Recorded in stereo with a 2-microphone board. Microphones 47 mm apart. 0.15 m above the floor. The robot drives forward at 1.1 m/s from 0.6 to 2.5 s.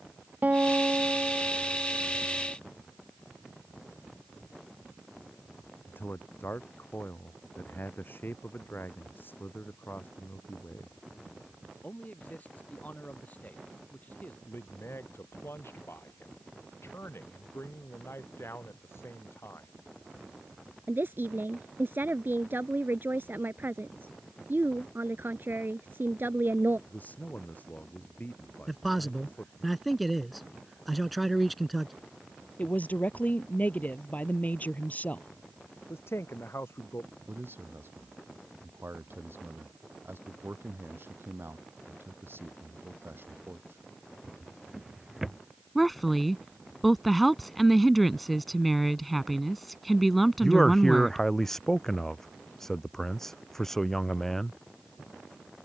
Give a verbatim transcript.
till a dark coil that had the shape of a dragon slithered across the Milky Way. Only exists the honor of the state, which is his. Lignagda plunged by him, turning and bringing the knife down at the same time. And this evening, instead of being doubly rejoiced at my presence, you, on the contrary, seem doubly annoyed. The snow on this log was beaten by... If possible, and I think it is, I shall try to reach Kentucky. It was directly negative by the Major himself. Was Tink in the house we built? What is her husband? Inquired Teddy's mother, as with work in hand she came out and took a seat on the old-fashioned porch. Roughly, both the helps and the hindrances to married happiness can be lumped under one word. You are here highly spoken of, said the prince, for so young a man.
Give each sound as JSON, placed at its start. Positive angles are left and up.
{"t": 0.4, "sound": "a guitar", "side_deg": -35}
{"t": 5.9, "sound": "a man speaking", "side_deg": 50}
{"t": 11.8, "sound": "a man speaking", "side_deg": 40}
{"t": 14.5, "sound": "a man speaking", "side_deg": 75}
{"t": 20.9, "sound": "a woman speaking", "side_deg": -55}
{"t": 26.9, "sound": "a man speaking", "side_deg": 40}
{"t": 28.7, "sound": "a man speaking", "side_deg": 0}
{"t": 32.6, "sound": "a woman speaking", "side_deg": 40}
{"t": 35.9, "sound": "a man speaking", "side_deg": 70}
{"t": 37.3, "sound": "a man speaking", "side_deg": -55}
{"t": 44.2, "sound": "a drawer", "side_deg": -5}
{"t": 45.8, "sound": "a woman speaking", "side_deg": 0}
{"t": 50.4, "sound": "a man speaking", "side_deg": 10}